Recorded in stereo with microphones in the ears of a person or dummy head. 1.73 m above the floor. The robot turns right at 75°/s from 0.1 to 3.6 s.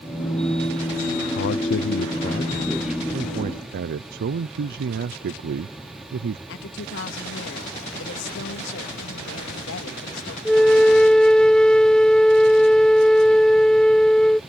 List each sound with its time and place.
1.4 s a man speaking: 70° left; by 6.4 s 120° right
6.5 s a woman speaking: 75° left (ahead or behind)
10.4 s a flute: 5° left (ahead or behind)